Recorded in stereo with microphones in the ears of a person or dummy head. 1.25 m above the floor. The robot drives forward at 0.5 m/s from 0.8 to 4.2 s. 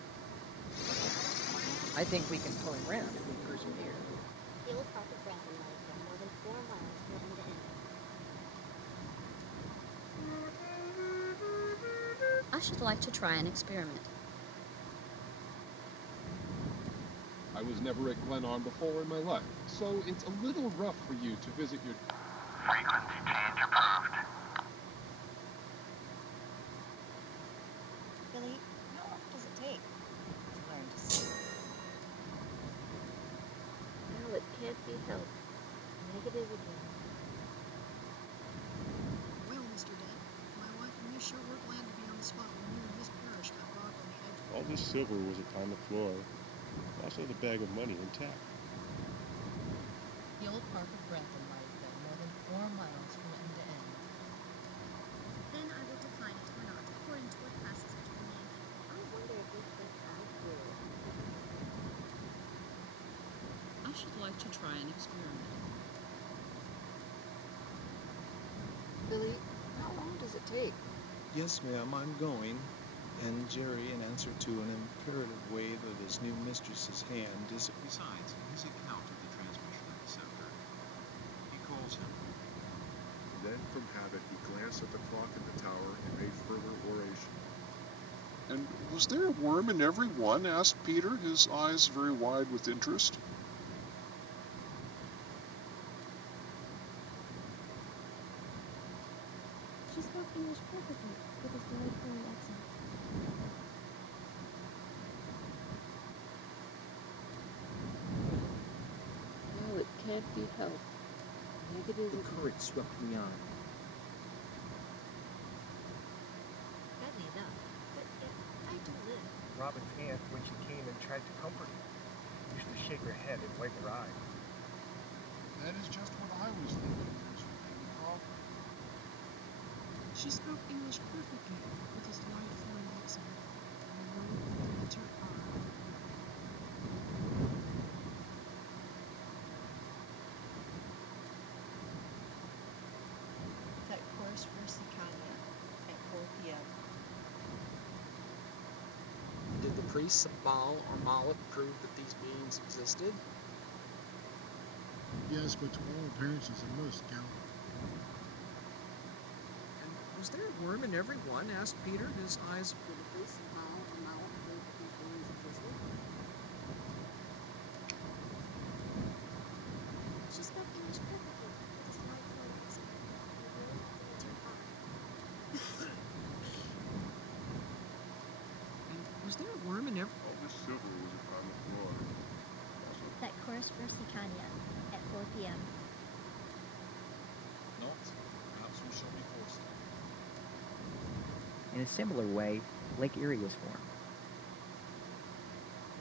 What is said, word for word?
I think we can pull him around if we persevere. He'll start to fret when life gets more than four miles to the end of England. I should like to try an experiment. I was never at Glenarm before in my life, so it's a little rough for you to visit your... Frequency change approved. Billy, how long does it take to learn to see? Well, it can't be helped. Negative again. Well, Mister Dent, my wife and me sure were glad to be on the spot when you and Miss Parrish got robbed on the edge. All this silver was upon the floor. Also the bag of money intact. The old park of Grantham lies there, more than four miles from end to end. Then I will decline it or not, according to what passes between me and you. I wonder if you think I'd do it. I should like to try an experiment. Billy, how long does it take? Yes, ma'am, I'm going. And Jerry, in answer to an imperative wave of his new mistress's hand, disappeared. Besides, in his account of the transmission of the scepter, he calls him. Then, from habit, he glanced at the clock in the tower and made further oration. And was there a worm in every one? Asked Peter, his eyes very wide with interest. She spoke English perfectly, with his delightfully accent. Well, it can't be helped. Negative. The current swept me on. Badly enough, but yet I do live. Robin's aunt, when she came and tried to comfort him, used to shake her head and wipe her eyes. That is just what I was thinking, answered Pencroff. She spoke English perfectly, with his delightfully accent. I wrote with the letter R. Set course for Sicania at four p m Did the priests of Baal or Moloch prove that these beings existed? Yes, but to all appearances they're most skeletal. And was there a worm in every one? Asked Peter, his eyes... Did the priests of Baal or Moloch prove that these beings existed? She spoke English perfectly, with his delightfully accent. I wrote with the letter R. And was there a worm in every... All this silver was upon the floor. Also... Set course for Sicania at four p m Not. Perhaps we shall be forced to. In a similar way, Lake Erie was formed.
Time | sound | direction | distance
1.9 | a man speaking | 5° right (ahead or behind) | ?
4.7 | a woman speaking | 30° right (ahead or behind) | ?
10.2 | a flute | 55° left (ahead or behind) | ?
12.5 | a woman speaking | 20° right (ahead or behind) | ?
17.5 | a man speaking | 5° right (ahead or behind) | ?
22.1 | a man speaking | 5° left (ahead or behind) | ?
28.3 | a woman speaking | 25° right (ahead or behind) | ?
31.1 | a chime | 45° right (ahead or behind) | ?
34.1 | a woman speaking | 5° right (ahead or behind) | ?
39.4 | a woman speaking | 40° right (ahead or behind) | ?
44.5 | a man speaking | 35° right (ahead or behind) | ?
50.4 | a woman speaking | 80° right | ?
55.5 | a woman speaking | 80° right | ?
58.9 | a woman speaking | 65° right (ahead or behind) | ?
63.8 | a woman speaking | 45° right (ahead or behind) | ?
69.1 | a woman speaking | 30° left (ahead or behind) | ?
71.3 | a man speaking | 35° left (ahead or behind) | ?
77.8 | a man speaking | 80° right | ?
83.3 | a man speaking | 75° left (ahead or behind) | ?
88.5 | a man speaking | 25° right (ahead or behind) | ?
99.9 | a woman speaking | 50° left (ahead or behind) | ?
109.5 | a woman speaking | 25° left (ahead or behind) | ?
112.1 | a man speaking | 45° left (ahead or behind) | ?
117.0 | a woman speaking | 90° right | ?
119.5 | a man speaking | 15° left (ahead or behind) | ?
125.5 | a man speaking | 60° right (ahead or behind) | ?
130.2 | a woman speaking | 70° right (ahead or behind) | ?
143.9 | a woman speaking | 35° right (ahead or behind) | ?
149.6 | a woman speaking | 80° left | ?
155.3 | a man speaking | 80° right | ?
159.8 | a man speaking | 75° left (ahead or behind) | ?
162.9 | a woman speaking | 55° left (ahead or behind) | ?
167.9 | a finger snap | 35° right (ahead or behind) | ?
170.3 | a woman speaking | 90° left | ?
175.5 | a cough | 50° left (ahead or behind) | ?
178.9 | a man speaking | 15° right (ahead or behind) | ?
180.2 | a man speaking | 80° left | ?
183.2 | a woman speaking | 10° left (ahead or behind) | ?
187.8 | a man speaking | 65° left (ahead or behind) | ?
191.7 | a man speaking | 15° left (ahead or behind) | ?